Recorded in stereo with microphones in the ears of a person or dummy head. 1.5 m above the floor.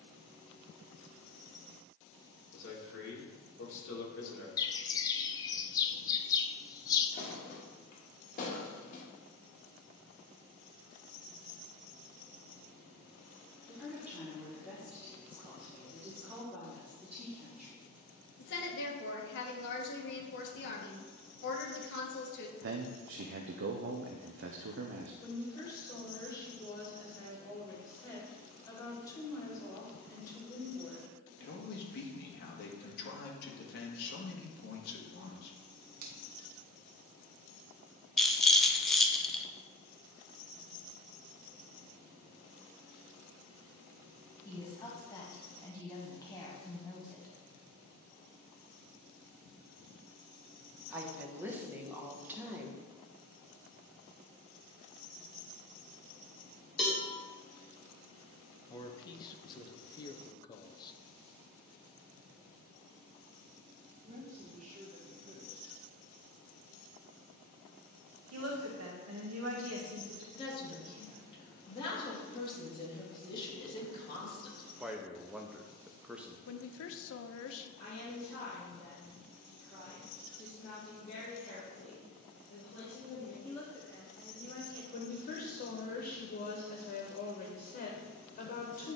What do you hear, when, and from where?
2.5 s a man speaking: 70° left (ahead or behind), 2 m
4.6 s a bird: 20° left (ahead or behind), 0.6 m
7.2 s a thud: 50° left (ahead or behind), 1.8 m
13.7 s a woman speaking: 10° left (ahead or behind), 2 m
18.4 s a woman speaking: 65° left (ahead or behind), 1.5 m
22.6 s a man speaking: 60° right (ahead or behind), 0.5 m
25.2 s a woman speaking: 20° left (ahead or behind), 2.5 m
31.4 s a man speaking: 65° left (ahead or behind), 1.5 m
36.0 s a finger snap: 75° right (ahead or behind), 1.2 m
38.2 s a rattle: centre (ahead or behind), 0.6 m
44.5 s a woman speaking: 10° left (ahead or behind), 1.4 m
50.9 s a woman speaking: 10° right (ahead or behind), 1.2 m
56.8 s a cowbell: centre (ahead or behind), 1.1 m
58.7 s a man speaking: 25° left (ahead or behind), 0.8 m
64.0 s a woman speaking: 40° right (ahead or behind), 1.2 m
68.3 s a woman speaking: 80° right, 1.3 m
70.3 s a woman speaking: 30° left (ahead or behind), 2.5 m
74.8 s a man speaking: 5° right (ahead or behind), 0.7 m
76.5 s a woman speaking: 80° left, 0.7 m
77.8 s a woman speaking: 40° left (ahead or behind), 3 m
83.4 s a woman speaking: 15° left (ahead or behind), 1.0 m
84.9 s a woman speaking: 45° left (ahead or behind), 1.1 m